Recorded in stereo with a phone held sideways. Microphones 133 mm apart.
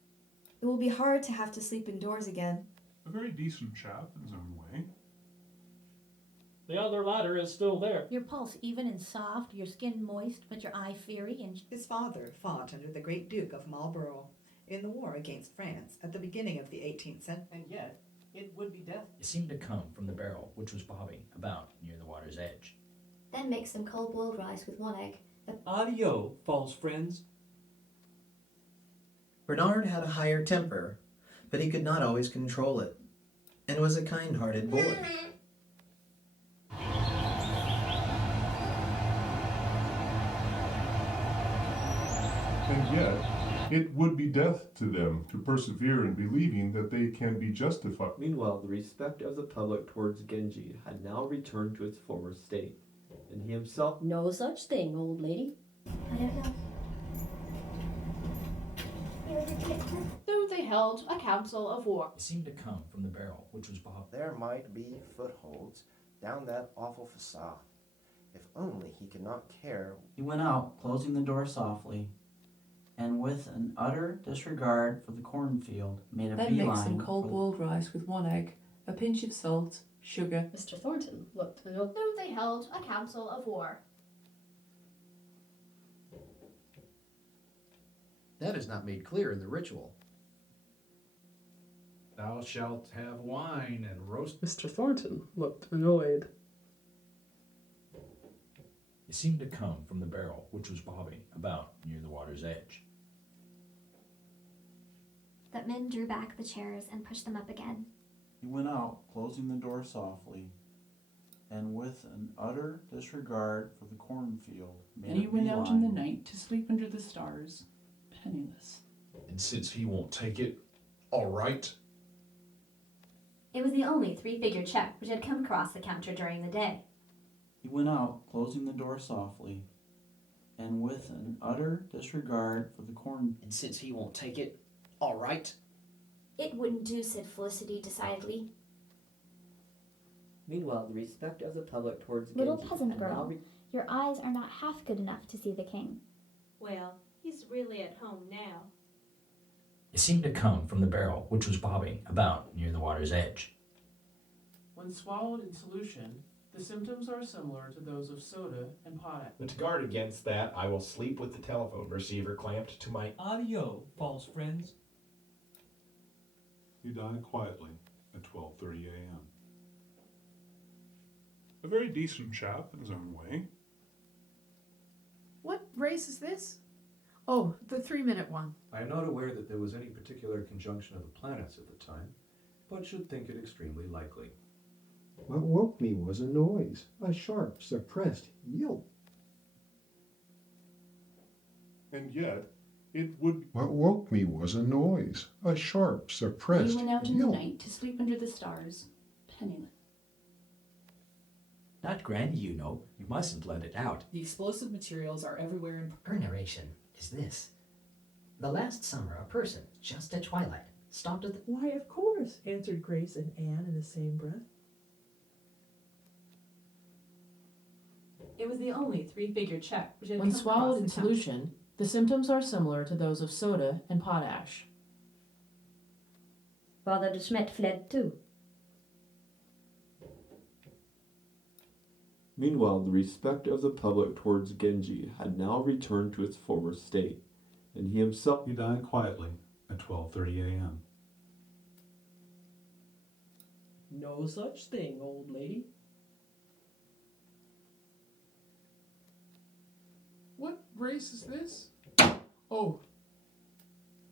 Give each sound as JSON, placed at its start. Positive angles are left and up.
{"t": 0.6, "sound": "a woman speaking", "side_deg": 60, "distance_m": 0.5}
{"t": 3.0, "sound": "a man speaking", "side_deg": -30, "distance_m": 1.4}
{"t": 6.7, "sound": "a man speaking", "side_deg": -50, "distance_m": 0.7}
{"t": 8.1, "sound": "a woman speaking", "side_deg": -35, "distance_m": 0.5}
{"t": 11.7, "sound": "a woman speaking", "side_deg": 70, "distance_m": 0.8}
{"t": 17.5, "sound": "a man speaking", "side_deg": 35, "distance_m": 1.4}
{"t": 19.2, "sound": "a man speaking", "side_deg": -10, "distance_m": 0.8}
{"t": 23.3, "sound": "a woman speaking", "side_deg": 65, "distance_m": 0.9}
{"t": 25.7, "sound": "a man speaking", "side_deg": -60, "distance_m": 0.7}
{"t": 29.5, "sound": "a man speaking", "side_deg": 15, "distance_m": 0.7}
{"t": 34.7, "sound": "a child speaking", "side_deg": 35, "distance_m": 1.3}
{"t": 36.7, "sound": "a bird", "side_deg": -5, "distance_m": 1.1}
{"t": 42.7, "sound": "a man speaking", "side_deg": 70, "distance_m": 1.0}
{"t": 48.2, "sound": "a man speaking", "side_deg": -10, "distance_m": 0.9}
{"t": 54.0, "sound": "a woman speaking", "side_deg": -25, "distance_m": 0.6}
{"t": 55.9, "sound": "a child speaking", "side_deg": 60, "distance_m": 0.7}
{"t": 60.3, "sound": "a woman speaking", "side_deg": 50, "distance_m": 0.9}
{"t": 62.1, "sound": "a man speaking", "side_deg": -35, "distance_m": 1.2}
{"t": 64.1, "sound": "a man speaking", "side_deg": -25, "distance_m": 0.6}
{"t": 70.2, "sound": "a man speaking", "side_deg": -5, "distance_m": 1.3}
{"t": 76.4, "sound": "a woman speaking", "side_deg": 15, "distance_m": 1.1}
{"t": 80.5, "sound": "a woman speaking", "side_deg": 50, "distance_m": 1.1}
{"t": 82.0, "sound": "a woman speaking", "side_deg": 30, "distance_m": 1.5}
{"t": 88.4, "sound": "a man speaking", "side_deg": 5, "distance_m": 0.6}
{"t": 92.2, "sound": "a man speaking", "side_deg": 0, "distance_m": 1.2}
{"t": 94.4, "sound": "a woman speaking", "side_deg": 20, "distance_m": 0.5}
{"t": 99.1, "sound": "a man speaking", "side_deg": -40, "distance_m": 0.5}
{"t": 105.5, "sound": "a woman speaking", "side_deg": -10, "distance_m": 0.8}
{"t": 108.4, "sound": "a man speaking", "side_deg": 25, "distance_m": 0.9}
{"t": 115.1, "sound": "a woman speaking", "side_deg": -45, "distance_m": 1.0}
{"t": 119.3, "sound": "a man speaking", "side_deg": -25, "distance_m": 1.1}
{"t": 123.5, "sound": "a woman speaking", "side_deg": 25, "distance_m": 1.3}
{"t": 127.6, "sound": "a man speaking", "side_deg": 50, "distance_m": 0.7}
{"t": 133.4, "sound": "a man speaking", "side_deg": 65, "distance_m": 0.7}
{"t": 136.4, "sound": "a woman speaking", "side_deg": 30, "distance_m": 1.1}
{"t": 140.5, "sound": "a man speaking", "side_deg": -75, "distance_m": 0.8}
{"t": 142.3, "sound": "a woman speaking", "side_deg": 40, "distance_m": 0.6}
{"t": 146.6, "sound": "a woman speaking", "side_deg": 50, "distance_m": 0.9}
{"t": 149.9, "sound": "a man speaking", "side_deg": -10, "distance_m": 1.1}
{"t": 154.8, "sound": "a woman speaking", "side_deg": 15, "distance_m": 1.3}
{"t": 159.4, "sound": "a man speaking", "side_deg": 30, "distance_m": 1.2}
{"t": 163.2, "sound": "a man speaking", "side_deg": 50, "distance_m": 1.2}
{"t": 166.8, "sound": "a man speaking", "side_deg": 55, "distance_m": 0.8}
{"t": 171.6, "sound": "a man speaking", "side_deg": -70, "distance_m": 0.6}
{"t": 175.4, "sound": "a woman speaking", "side_deg": -15, "distance_m": 0.5}
{"t": 178.7, "sound": "a man speaking", "side_deg": -35, "distance_m": 1.2}
{"t": 185.3, "sound": "a man speaking", "side_deg": 15, "distance_m": 0.7}
{"t": 191.9, "sound": "a man speaking", "side_deg": 70, "distance_m": 0.7}
{"t": 193.5, "sound": "a man speaking", "side_deg": -5, "distance_m": 0.6}
{"t": 196.5, "sound": "a woman speaking", "side_deg": 40, "distance_m": 1.0}
{"t": 201.8, "sound": "a man speaking", "side_deg": -5, "distance_m": 0.8}
{"t": 204.1, "sound": "a man speaking", "side_deg": -55, "distance_m": 0.8}
{"t": 206.1, "sound": "a man speaking", "side_deg": 20, "distance_m": 1.1}
{"t": 211.5, "sound": "a woman speaking", "side_deg": 25, "distance_m": 0.7}
{"t": 218.4, "sound": "a woman speaking", "side_deg": -35, "distance_m": 1.2}
{"t": 220.2, "sound": "a woman speaking", "side_deg": 35, "distance_m": 0.7}
{"t": 226.9, "sound": "a woman speaking", "side_deg": 10, "distance_m": 0.6}
{"t": 232.4, "sound": "a man speaking", "side_deg": 35, "distance_m": 0.7}
{"t": 238.4, "sound": "a man speaking", "side_deg": 35, "distance_m": 1.4}
{"t": 243.9, "sound": "a woman speaking", "side_deg": 40, "distance_m": 0.6}
{"t": 250.4, "sound": "a woman speaking", "side_deg": 35, "distance_m": 0.7}
{"t": 252.0, "sound": "a door slam", "side_deg": 45, "distance_m": 1.2}